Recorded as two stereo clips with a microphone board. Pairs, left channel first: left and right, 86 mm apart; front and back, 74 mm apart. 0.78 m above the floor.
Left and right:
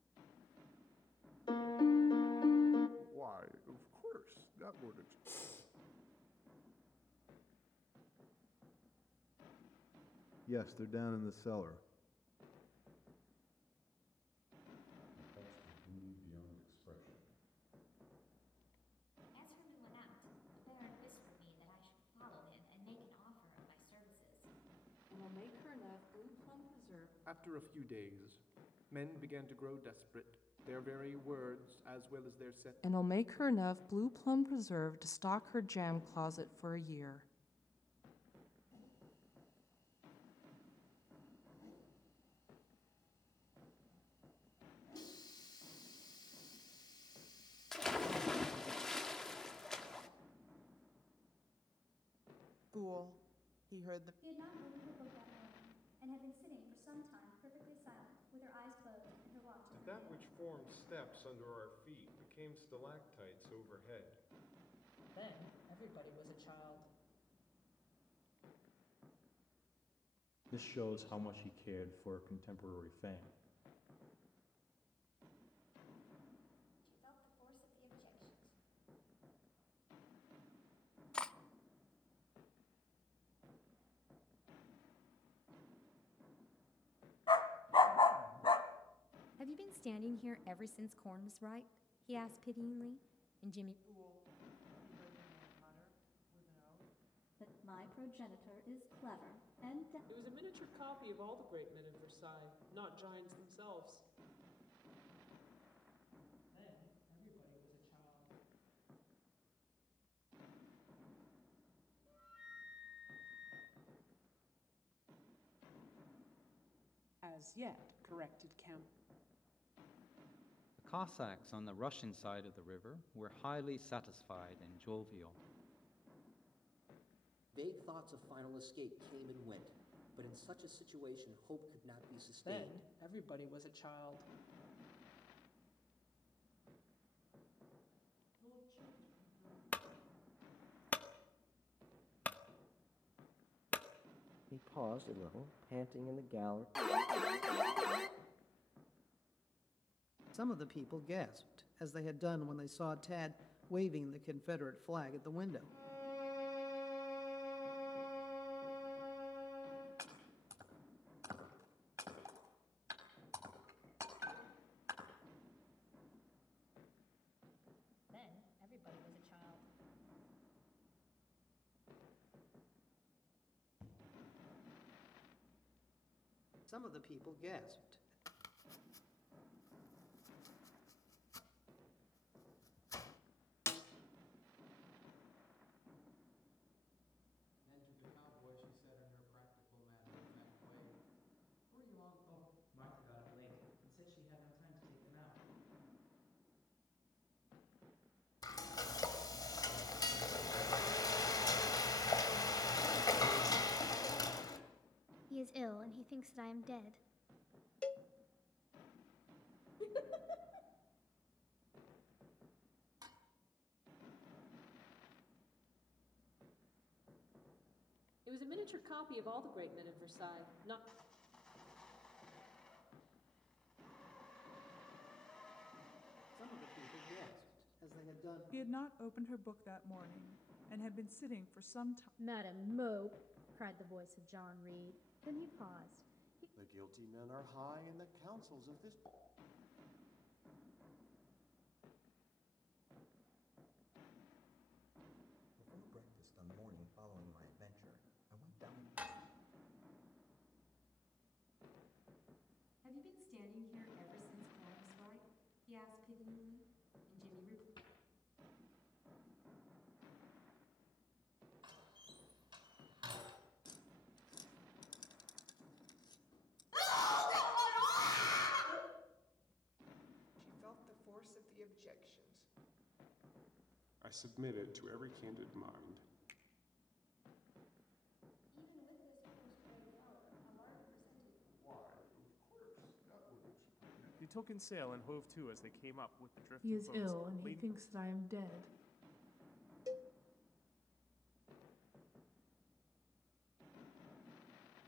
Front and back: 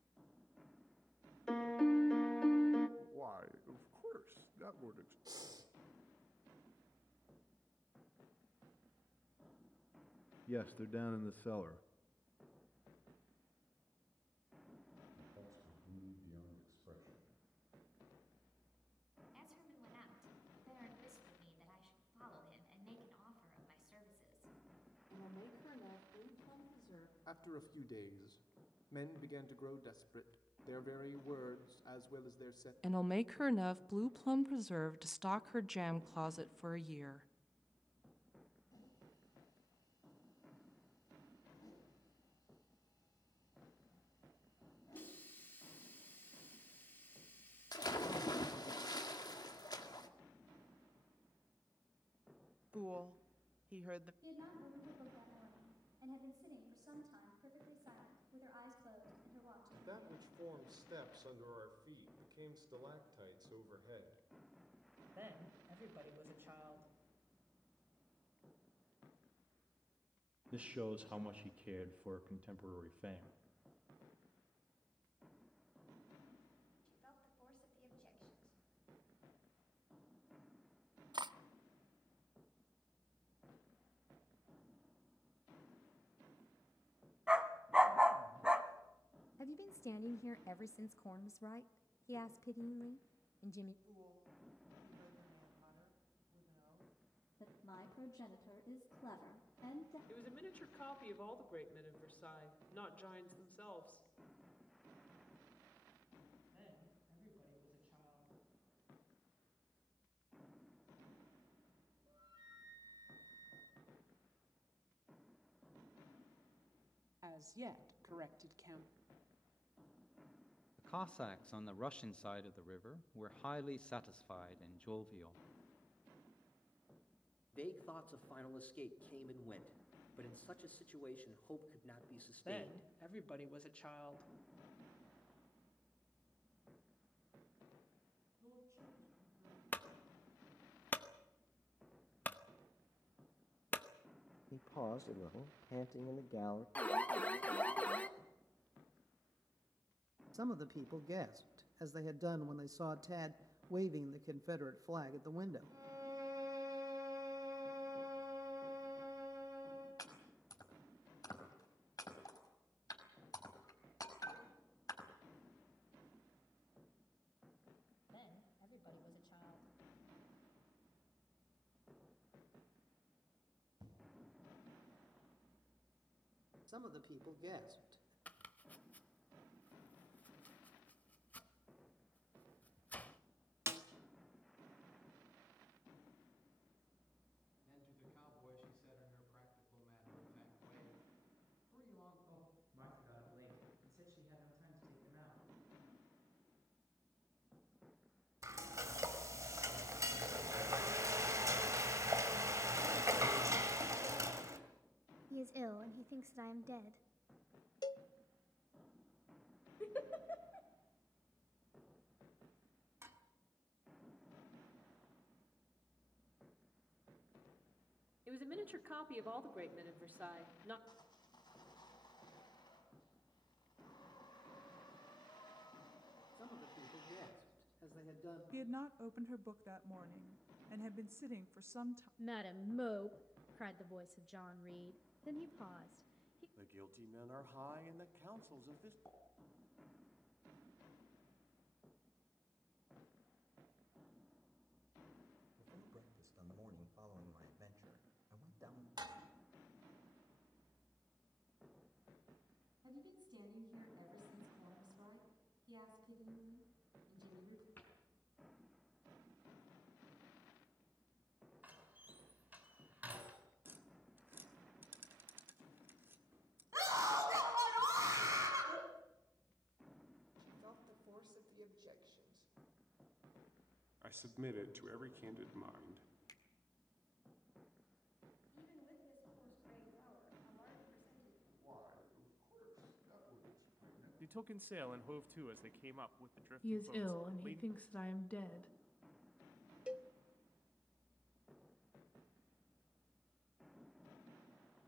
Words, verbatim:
Why, of course, that word exists. Yes, they're down in the cellar. That's the mood beyond expression. As Herman went out, Bernard whispered me that I should follow him and make an offer of my services. And I'll make her enough in-plum preserve. After a few days, men began to grow desperate. Their very words, as well as their set. And I'll make her enough blue plum preserve to stock her jam closet for a year. Fool. He heard the... He had not opened her book that morning, and had been sitting for some time perfectly silent, with her eyes closed and her watch. That which formed steps under our feet became stalactites overhead. Then everybody was a child. This shows how much he cared for contemporary fame. She felt the force of the objections. Have you been standing here ever since corn was ripe? He asked pityingly, and Jimmy... Fool. But my progenitor is clever, and... It was a miniature copy of all the great men of Versailles, not giants themselves. Then, everybody was a child. As yet, corrected Kemp. The Cossacks on the Russian side of the river were highly satisfied and jovial. Vague thoughts of final escape came and went, but in such a situation, hope could not be sustained. Then, everybody was a child. He paused a little, panting in the gallery. Some of the people gasped, as they had done when they saw Tad waving the Confederate flag at the window. Then everybody was a child. Some of the people gasped. She had no time to take them out. He is ill, and he thinks that I am dead. It was a miniature copy of all the great men of Versailles, not... Some of the people gasped, as they had done. He had not opened her book that morning, and had been sitting for some time. Madame Mope, cried the voice of John Reed. Then he paused. He... The guilty men are high in the councils of this... Before breakfast on the morning following my adventure, I went down... Have you been standing here ever since corn was ripe? He asked pityingly, and Jimmy replied. She felt the force of the objections. I submitted to every candid mind. Even with this post-great power, a large percentage... Why, of course, that would explain it. He took in sail and hove to as they came up with the drifting boats. He is ill, and he thinks that I am dead.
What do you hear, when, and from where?
1.5 s a piano: 80° left, 1.3 m
3.0 s a man speaking: 140° right, 0.7 m
5.2 s breathing: 155° left, 1.9 m
10.5 s a man speaking: 60° left, 0.5 m
15.2 s a man speaking: 140° left, 4.5 m
19.3 s a woman speaking: 95° left, 6 m
25.1 s a woman speaking: 20° left, 3 m
27.3 s a man speaking: 20° right, 1.7 m
32.8 s a woman speaking: 95° left, 0.5 m
38.7 s a whoosh: 40° left, 6 m
44.9 s a hiss: 60° left, 2 m
47.7 s a splash: 10° left, 2 m
52.7 s a woman speaking: 110° right, 0.6 m
54.2 s a woman speaking: 145° right, 4 m
59.7 s a man speaking: 165° left, 3 m
65.2 s a woman speaking: 120° left, 3.5 m
70.5 s a man speaking: 115° left, 1.0 m
76.8 s a woman speaking: 75° left, 5.5 m
81.1 s cutlery clinking: 170° left, 0.5 m
87.3 s a dog barking: 105° left, 1.3 m
89.4 s a woman speaking: 5° left, 0.9 m
93.8 s a woman speaking: 165° right, 4.5 m
97.4 s a woman speaking: 30° left, 2 m
100.1 s a woman speaking: 70° right, 3 m
106.5 s a woman speaking: 110° left, 6.5 m
112.1 s a flute: 170° right, 3.5 m
117.2 s a woman speaking: 145° right, 1.2 m
120.8 s a man speaking: 45° left, 0.6 m
127.5 s a man speaking: 70° right, 1.8 m
132.4 s a woman speaking: 70° left, 1.6 m
138.4 s a woman speaking: 130° left, 6.5 m
139.7 s a clunk: 40° left, 1.0 m
144.5 s a man speaking: 25° right, 0.5 m
146.8 s an alarm: 5° right, 1.1 m
150.3 s a man speaking: 175° right, 0.5 m
155.7 s a violin: 145° left, 7 m
160.0 s chopping: 35° right, 4.5 m
168.1 s a woman speaking: 10° right, 3.5 m
173.8 s an explosion: 165° right, 5 m
176.7 s a man speaking: 170° left, 1.6 m
178.2 s chopping: 60° left, 0.7 m
183.7 s a snare drum: 140° left, 1.5 m
187.6 s a man speaking: 75° left, 8 m
192.3 s a man speaking: 135° left, 9.5 m
198.4 s frying: 135° left, 2 m
205.3 s a woman speaking: 170° right, 1.0 m
207.8 s a cowbell: 15° left, 0.6 m
209.8 s a giggle: 65° left, 2 m
213.0 s dishes clattering: 125° right, 1.5 m
218.3 s a woman speaking: 115° right, 2 m
220.9 s sawing: 10° left, 3 m
226.3 s a man speaking: 60° left, 2.5 m
228.5 s a woman speaking: 145° left, 1.0 m
232.2 s a woman speaking: 95° right, 0.7 m
236.6 s a man speaking: 125° right, 1.8 m
239.1 s a pop: 55° left, 4 m
245.6 s a man speaking: 135° right, 3 m
249.0 s dishes clattering: 160° right, 2.5 m
252.8 s a woman speaking: 175° right, 7.5 m
257.8 s a cupboard door: 65° left, 5 m
261.6 s a door slam: 110° right, 4 m
263.6 s tapping: 120° left, 1.5 m
266.7 s a scream: 135° left, 7 m
270.4 s a woman speaking: straight behind, 3.5 m
274.0 s a man speaking: 125° right, 1.9 m
276.3 s a finger snap: 30° right, 1.7 m
278.5 s a woman speaking: 65° left, 6 m
281.4 s a man speaking: 145° left, 6 m
284.2 s a man speaking: 130° left, 0.6 m
286.6 s a woman speaking: 60° right, 1.2 m
289.9 s a cowbell: 110° right, 0.9 m